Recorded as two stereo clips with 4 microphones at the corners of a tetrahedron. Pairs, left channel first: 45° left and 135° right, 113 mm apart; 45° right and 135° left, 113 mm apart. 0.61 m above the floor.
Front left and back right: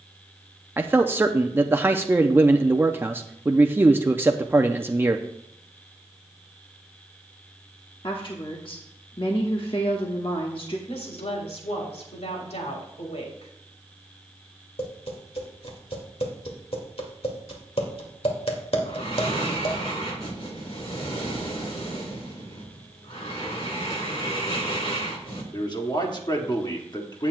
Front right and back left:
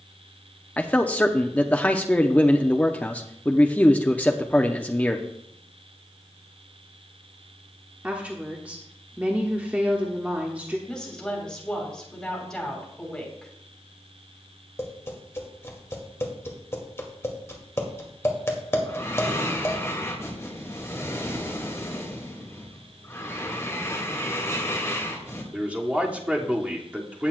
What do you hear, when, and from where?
0.8 s a man speaking: 100° right, 0.5 m
8.0 s a woman speaking: 65° left, 1.2 m
10.9 s a woman speaking: 35° left, 3 m
14.8 s tapping: 20° left, 2 m
18.9 s breathing: 20° left, 2 m
25.5 s a man speaking: 65° left, 1.5 m